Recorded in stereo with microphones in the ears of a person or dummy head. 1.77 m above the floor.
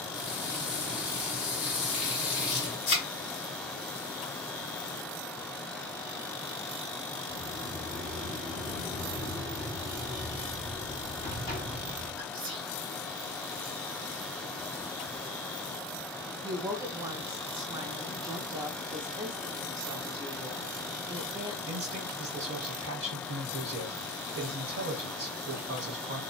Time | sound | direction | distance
0.1 | frying | 5° right (ahead or behind) | 0.6 m
2.9 | a thud | 40° left (ahead or behind) | 1.3 m
7.3 | a sliding door | 10° left (ahead or behind) | 1.6 m
12.3 | whispering | 65° right (ahead or behind) | 1.8 m
16.4 | a woman speaking | 20° right (ahead or behind) | 0.5 m
21.7 | a man speaking | 60° right (ahead or behind) | 1.1 m